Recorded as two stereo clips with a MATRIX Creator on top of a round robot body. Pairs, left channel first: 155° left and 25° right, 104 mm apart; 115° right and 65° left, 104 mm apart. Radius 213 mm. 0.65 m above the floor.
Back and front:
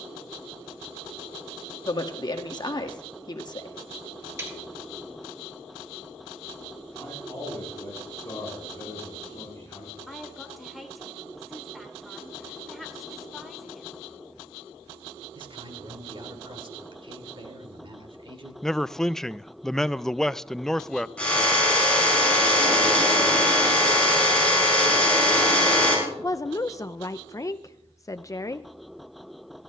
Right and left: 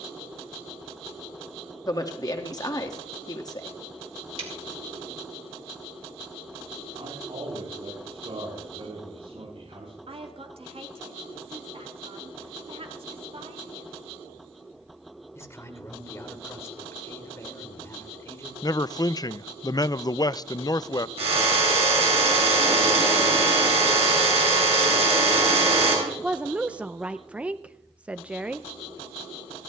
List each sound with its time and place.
1.9 s a woman speaking: 160° right, 1.5 m
4.4 s a snare drum: 40° left, 2.5 m
7.0 s a man speaking: 90° left, 8.5 m
10.1 s a woman speaking: 70° left, 2 m
15.3 s a man speaking: 50° right, 2.5 m
18.6 s a man speaking: 120° right, 0.5 m
21.2 s a drill: 80° left, 5.5 m
26.1 s a woman speaking: 135° left, 0.6 m